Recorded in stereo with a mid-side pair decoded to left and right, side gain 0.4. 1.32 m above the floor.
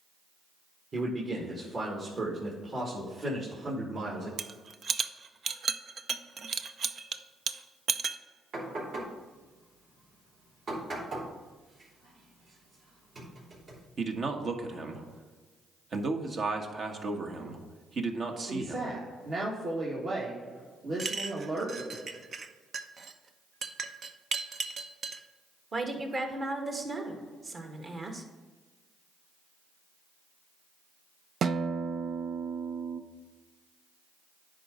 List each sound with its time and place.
0.9 s a man speaking: 35° right, 1.7 m; by 4.3 s 50° right, 3.5 m
4.4 s a rattle: 50° right, 0.6 m
8.5 s knocking: 55° right, 4 m
14.0 s a man speaking: 50° right, 1.5 m
18.5 s a woman speaking: 50° right, 2 m
21.0 s a clink: 50° right, 0.8 m
25.7 s a woman speaking: 40° right, 2 m
31.4 s a guitar: 55° right, 0.6 m